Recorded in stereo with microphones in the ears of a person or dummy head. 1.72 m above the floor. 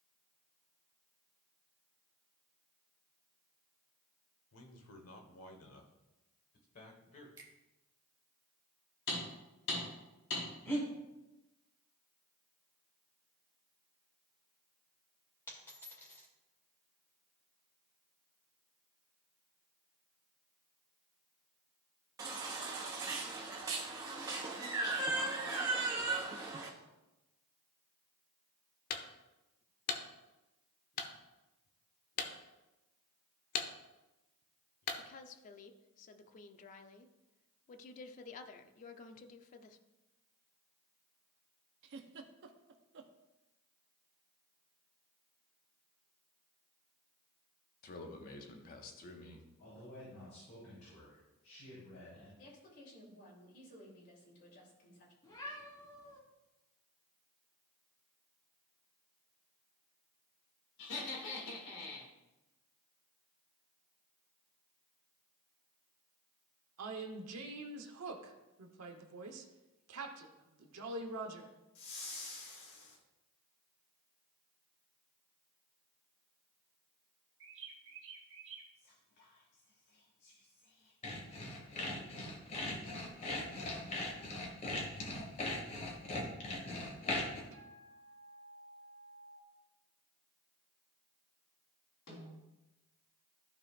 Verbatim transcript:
Wings were not wide enough. It's back very... Because, Philippe, said the Queen dryly, what you did for the other, you are going to do for this. Thrill of amazement passed through me. Although I had not spoken to her, she had read and... The explication of blood would easily lead us into a just conception. I am James Hook, replied the voice, captain of the Jolly Roger. Sometimes the things you see.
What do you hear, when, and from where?
4.5 s a man speaking: 85° left, 1.4 m; by 7.3 s 35° left (ahead or behind), 1.7 m
7.4 s a finger snap: 15° right (ahead or behind), 1.5 m
9.1 s hammering: 80° left, 4.5 m
10.7 s breathing: 15° left (ahead or behind), 2.5 m
15.5 s a dropped coin: 15° left (ahead or behind), 2 m
22.2 s a baby crying: 15° right (ahead or behind), 0.8 m
28.9 s a clunk: 55° left (ahead or behind), 0.9 m
35.0 s a woman speaking: 50° left (ahead or behind), 0.8 m
41.8 s a giggle: 60° right (ahead or behind), 0.8 m
47.8 s a man speaking: 55° left (ahead or behind), 1.3 m
49.6 s a man speaking: 70° left (ahead or behind), 4.5 m
52.4 s a woman speaking: 60° left (ahead or behind), 3 m
55.2 s a cat meowing: 25° left (ahead or behind), 2.5 m
60.8 s laughter: 75° left (ahead or behind), 2.5 m
66.8 s a woman speaking: 75° right (ahead or behind), 1.2 m
71.8 s a whoosh: 70° left (ahead or behind), 1.4 m
77.4 s a bird: 70° right (ahead or behind), 1.3 m
78.8 s whispering: 65° left (ahead or behind), 1.3 m
81.0 s sawing: 45° left (ahead or behind), 2 m
87.5 s a guitar: 60° right (ahead or behind), 2 m
92.1 s a snare drum: 70° left (ahead or behind), 4 m